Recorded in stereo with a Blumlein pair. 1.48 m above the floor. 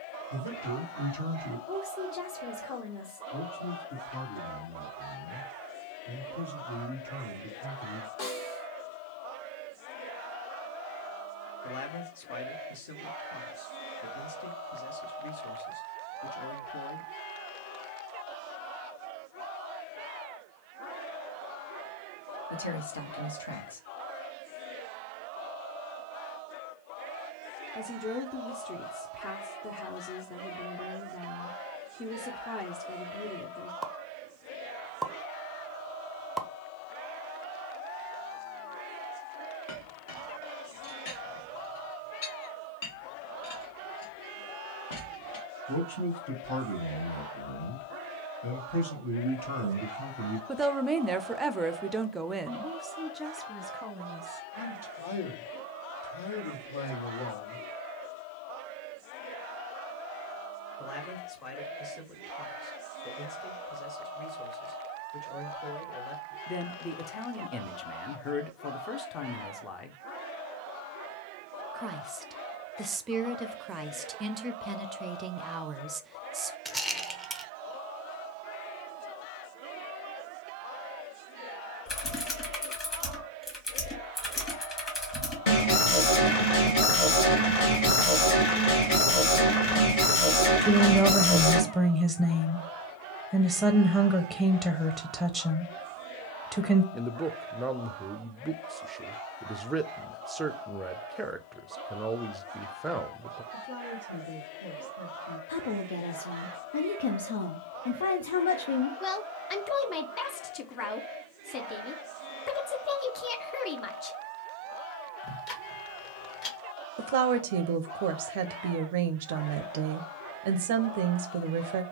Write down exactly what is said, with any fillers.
Victor, return to... Oh, see, Jasper is calling us. Let's make the party line up and presently return to Kathy. The labyrinth spider facility promise. The instinct possesses resources which are employed. But Terry stopped in his tracks. As he drove through the streets, past the houses that had been burned down, he was surprised by the beauty of them. Brooksmith departed on that errand, and presently returned to company. But they'll remain there forever if we don't go in. Oh, see, Jasper is calling us. I'm tired. Tired of playing alone. The labyrinth spider facility talks. The instinct possesses resources which are employed or left. Then the Italian image man heard for the first time in his life, Christ, the Spirit of Christ interpenetrating ours. He leaned over him, whispering his name, and a sudden hunger came to her to touch him. To con- In the book None Who Eat Butsushi, it is written that certain red characters can always be found. Papa will get us one when he comes home and finds how much we... Well, I'm doing my best to grow, said Davy, but it's a thing you can't hurry much. The flower table, of course, had to be arranged on that day, and some things for the refreshment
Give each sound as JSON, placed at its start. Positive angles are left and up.
{"t": 0.3, "sound": "a man speaking", "azimuth_deg": 70, "distance_m": 1.8}
{"t": 1.7, "sound": "a woman speaking", "azimuth_deg": 35, "distance_m": 1.2}
{"t": 3.3, "sound": "a man speaking", "azimuth_deg": 65, "distance_m": 1.8}
{"t": 8.2, "sound": "a snare drum", "azimuth_deg": 45, "distance_m": 1.4}
{"t": 11.6, "sound": "a man speaking", "azimuth_deg": 55, "distance_m": 0.8}
{"t": 22.5, "sound": "a woman speaking", "azimuth_deg": 65, "distance_m": 0.9}
{"t": 27.8, "sound": "a woman speaking", "azimuth_deg": 30, "distance_m": 0.7}
{"t": 33.8, "sound": "a pop", "azimuth_deg": 0, "distance_m": 0.6}
{"t": 39.7, "sound": "a clink", "azimuth_deg": 50, "distance_m": 1.1}
{"t": 45.7, "sound": "a man speaking", "azimuth_deg": 55, "distance_m": 1.7}
{"t": 50.5, "sound": "a woman speaking", "azimuth_deg": -10, "distance_m": 0.5}
{"t": 52.6, "sound": "a woman speaking", "azimuth_deg": -5, "distance_m": 0.9}
{"t": 54.5, "sound": "a man speaking", "azimuth_deg": 70, "distance_m": 1.4}
{"t": 60.8, "sound": "a man speaking", "azimuth_deg": 35, "distance_m": 1.4}
{"t": 66.5, "sound": "a man speaking", "azimuth_deg": 30, "distance_m": 0.7}
{"t": 71.7, "sound": "a woman speaking", "azimuth_deg": -20, "distance_m": 0.5}
{"t": 76.7, "sound": "a rattle", "azimuth_deg": 0, "distance_m": 0.6}
{"t": 81.9, "sound": "typing on a keyboard", "azimuth_deg": 20, "distance_m": 1.3}
{"t": 85.5, "sound": "an alarm", "azimuth_deg": 45, "distance_m": 1.6}
{"t": 90.6, "sound": "a woman speaking", "azimuth_deg": 0, "distance_m": 0.8}
{"t": 96.9, "sound": "a man speaking", "azimuth_deg": -5, "distance_m": 0.5}
{"t": 103.5, "sound": "a woman speaking", "azimuth_deg": 60, "distance_m": 0.9}
{"t": 105.5, "sound": "a woman speaking", "azimuth_deg": 60, "distance_m": 0.5}
{"t": 109.0, "sound": "a woman speaking", "azimuth_deg": 35, "distance_m": 0.7}
{"t": 115.2, "sound": "ticking", "azimuth_deg": 35, "distance_m": 1.2}
{"t": 117.0, "sound": "a woman speaking", "azimuth_deg": -55, "distance_m": 0.5}